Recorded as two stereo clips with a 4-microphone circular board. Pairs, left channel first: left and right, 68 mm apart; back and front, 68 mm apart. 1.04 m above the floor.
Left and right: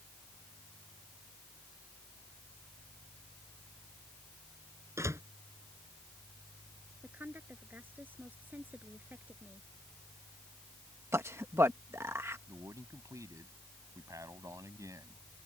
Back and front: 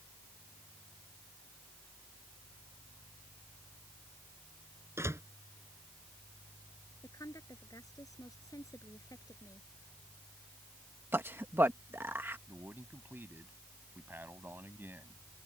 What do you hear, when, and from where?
5.0 s a door slam: 45° right
7.0 s a woman speaking: 150° right
11.1 s a man speaking: 50° right
12.5 s a man speaking: 60° right